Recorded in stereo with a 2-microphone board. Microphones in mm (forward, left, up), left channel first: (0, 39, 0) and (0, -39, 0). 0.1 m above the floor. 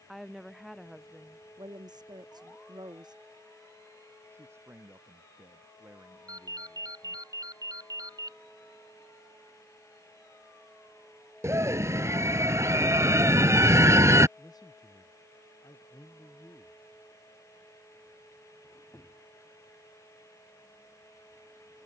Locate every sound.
0.1 s a woman speaking: centre (ahead or behind)
1.6 s a woman speaking: 65° right (ahead or behind)
4.3 s a man speaking: 35° right (ahead or behind)
6.3 s a ringtone: 55° right (ahead or behind)
11.4 s a scream: 40° right (ahead or behind)
14.4 s a man speaking: 60° left (ahead or behind)
18.6 s a squeak: 45° left (ahead or behind)